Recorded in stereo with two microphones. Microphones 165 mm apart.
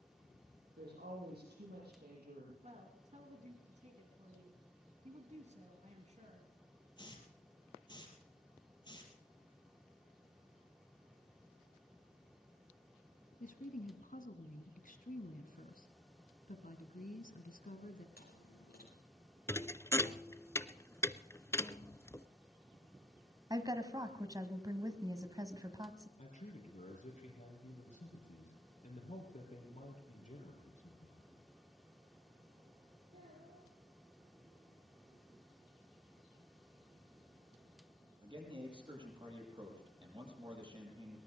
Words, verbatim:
There's always too much danger. Well, tell the Duke to take it for you. He will do so, I am sure. This reading had puzzled me extremely at first, but by degrees I discovered that I've got a frock which I will bring with me as a present for Potsy. I treated her as if she had human sympathy, in the hope that they might be generous. Again the excursion party approached, and once more the champagne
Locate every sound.
0.8 s a woman speaking: 80° right, 6.5 m
2.6 s a man speaking: 45° right (ahead or behind), 2 m
7.0 s a hiss: 25° left (ahead or behind), 4.5 m
13.4 s a woman speaking: 55° left (ahead or behind), 1.9 m
18.2 s chewing: 70° left (ahead or behind), 4.5 m
19.5 s a thud: 15° left (ahead or behind), 0.6 m
23.5 s a woman speaking: 25° right (ahead or behind), 1.2 m
26.2 s a man speaking: 50° left (ahead or behind), 4 m
33.1 s a child speaking: 80° right, 3.5 m
38.2 s a man speaking: 30° right (ahead or behind), 6 m